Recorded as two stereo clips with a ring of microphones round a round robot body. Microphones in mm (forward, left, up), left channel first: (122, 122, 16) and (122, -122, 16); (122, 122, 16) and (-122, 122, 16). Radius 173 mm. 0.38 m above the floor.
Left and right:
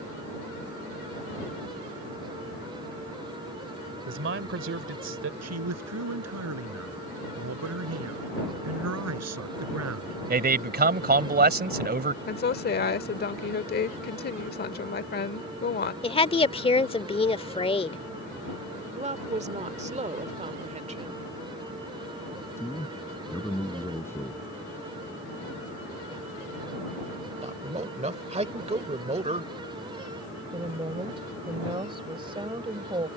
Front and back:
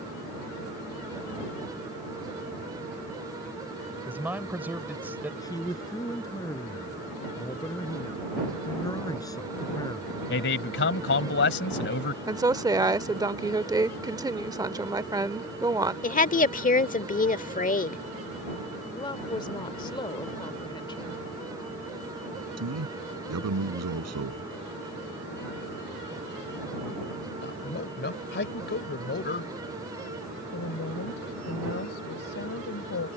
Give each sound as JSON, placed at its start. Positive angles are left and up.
{"t": 4.1, "sound": "a man speaking", "azimuth_deg": -100}
{"t": 5.4, "sound": "a man speaking", "azimuth_deg": -80}
{"t": 10.3, "sound": "a man speaking", "azimuth_deg": -45}
{"t": 12.3, "sound": "a woman speaking", "azimuth_deg": 110}
{"t": 16.0, "sound": "a woman speaking", "azimuth_deg": 35}
{"t": 18.9, "sound": "a woman speaking", "azimuth_deg": -55}
{"t": 22.6, "sound": "a man speaking", "azimuth_deg": 175}
{"t": 27.4, "sound": "a man speaking", "azimuth_deg": -35}
{"t": 30.5, "sound": "a woman speaking", "azimuth_deg": -25}